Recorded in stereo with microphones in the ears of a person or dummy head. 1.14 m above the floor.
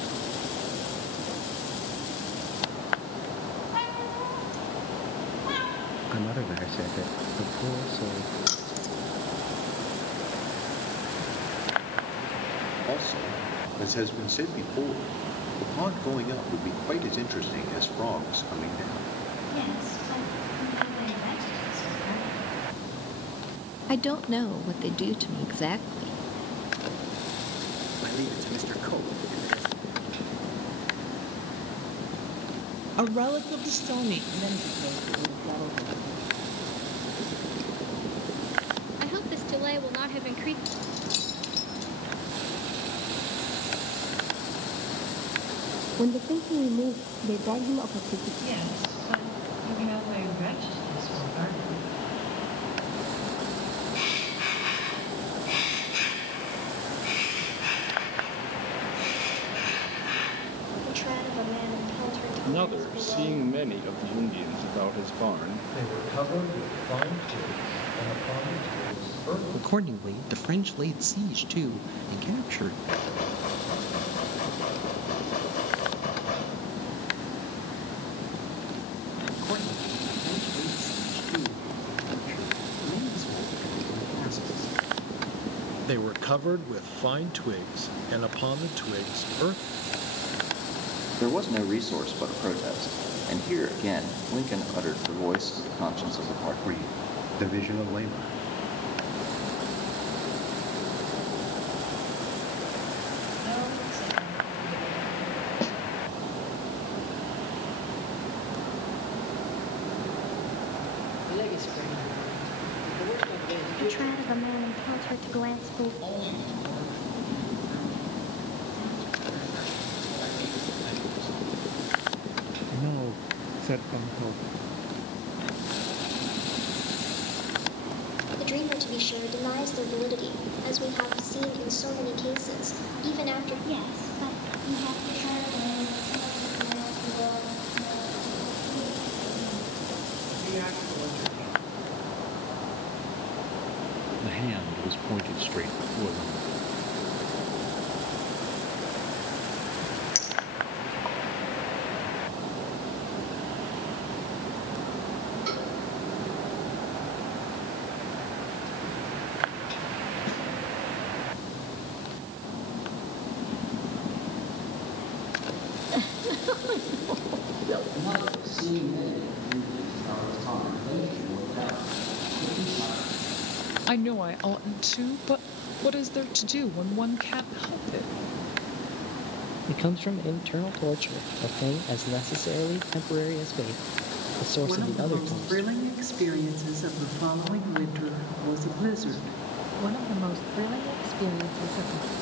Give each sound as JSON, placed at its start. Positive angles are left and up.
{"t": 3.7, "sound": "a cat meowing", "side_deg": 75, "distance_m": 5.5}
{"t": 6.1, "sound": "a man speaking", "side_deg": 5, "distance_m": 0.7}
{"t": 8.5, "sound": "keys jangling", "side_deg": 80, "distance_m": 2.5}
{"t": 12.9, "sound": "a man speaking", "side_deg": 10, "distance_m": 2.5}
{"t": 19.5, "sound": "a woman speaking", "side_deg": 80, "distance_m": 7.0}
{"t": 23.9, "sound": "a woman speaking", "side_deg": 10, "distance_m": 0.6}
{"t": 28.0, "sound": "a man speaking", "side_deg": -70, "distance_m": 1.9}
{"t": 33.0, "sound": "a woman speaking", "side_deg": -40, "distance_m": 1.2}
{"t": 34.3, "sound": "a woman speaking", "side_deg": -45, "distance_m": 1.5}
{"t": 39.0, "sound": "a woman speaking", "side_deg": -50, "distance_m": 1.1}
{"t": 40.6, "sound": "keys jangling", "side_deg": 35, "distance_m": 4.0}
{"t": 46.0, "sound": "a woman speaking", "side_deg": -20, "distance_m": 1.4}
{"t": 48.4, "sound": "a woman speaking", "side_deg": -50, "distance_m": 6.5}
{"t": 54.0, "sound": "breathing", "side_deg": 55, "distance_m": 5.0}
{"t": 60.9, "sound": "a woman speaking", "side_deg": -50, "distance_m": 4.0}
{"t": 62.5, "sound": "a man speaking", "side_deg": -45, "distance_m": 1.5}
{"t": 65.7, "sound": "a man speaking", "side_deg": 10, "distance_m": 4.5}
{"t": 69.5, "sound": "a man speaking", "side_deg": -70, "distance_m": 0.9}
{"t": 72.9, "sound": "knocking", "side_deg": 45, "distance_m": 3.5}
{"t": 79.3, "sound": "a man speaking", "side_deg": 45, "distance_m": 2.5}
{"t": 85.9, "sound": "a man speaking", "side_deg": -70, "distance_m": 0.7}
{"t": 91.2, "sound": "a man speaking", "side_deg": 0, "distance_m": 2.5}
{"t": 96.7, "sound": "a man speaking", "side_deg": -20, "distance_m": 2.0}
{"t": 103.4, "sound": "a woman speaking", "side_deg": -45, "distance_m": 8.0}
{"t": 105.6, "sound": "a snare drum", "side_deg": 15, "distance_m": 1.2}
{"t": 111.2, "sound": "a man speaking", "side_deg": 35, "distance_m": 4.0}
{"t": 113.8, "sound": "a woman speaking", "side_deg": 65, "distance_m": 1.9}
{"t": 116.0, "sound": "a man speaking", "side_deg": 20, "distance_m": 10.0}
{"t": 122.7, "sound": "a man speaking", "side_deg": -45, "distance_m": 0.7}
{"t": 128.4, "sound": "a woman speaking", "side_deg": 25, "distance_m": 4.0}
{"t": 133.7, "sound": "a woman speaking", "side_deg": -35, "distance_m": 3.5}
{"t": 135.0, "sound": "a woman speaking", "side_deg": 30, "distance_m": 9.0}
{"t": 140.3, "sound": "a man speaking", "side_deg": -60, "distance_m": 4.5}
{"t": 144.2, "sound": "a man speaking", "side_deg": -15, "distance_m": 0.7}
{"t": 150.2, "sound": "a clink", "side_deg": 10, "distance_m": 6.5}
{"t": 155.5, "sound": "a cowbell", "side_deg": -70, "distance_m": 3.5}
{"t": 160.3, "sound": "a snare drum", "side_deg": 80, "distance_m": 9.0}
{"t": 165.9, "sound": "a giggle", "side_deg": -25, "distance_m": 1.7}
{"t": 167.9, "sound": "a man speaking", "side_deg": -25, "distance_m": 7.5}
{"t": 173.9, "sound": "a woman speaking", "side_deg": 60, "distance_m": 0.7}
{"t": 179.7, "sound": "a man speaking", "side_deg": 30, "distance_m": 0.8}
{"t": 184.6, "sound": "a woman speaking", "side_deg": -65, "distance_m": 3.0}
{"t": 189.8, "sound": "a woman speaking", "side_deg": -25, "distance_m": 1.0}